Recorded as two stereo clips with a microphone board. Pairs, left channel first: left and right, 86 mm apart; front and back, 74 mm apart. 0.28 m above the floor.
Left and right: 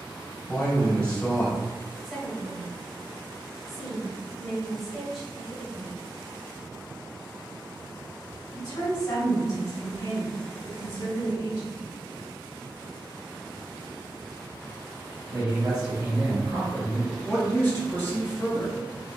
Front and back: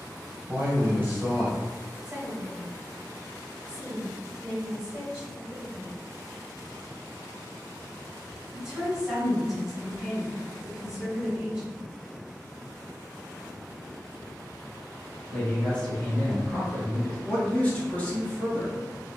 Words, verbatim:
Finally, a star. Secondly, C. Making a sketch of the evening. He turned suddenly to his companion with a conservative agent. Lady Augusta came in promptly. What use to proceed further?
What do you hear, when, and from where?
0.5 s a man speaking: 145° left, 1.3 m
2.0 s a woman speaking: 175° left, 1.0 m
8.5 s a woman speaking: 100° left, 1.9 m
15.3 s a man speaking: 65° right, 1.4 m
17.2 s a woman speaking: 55° left, 1.5 m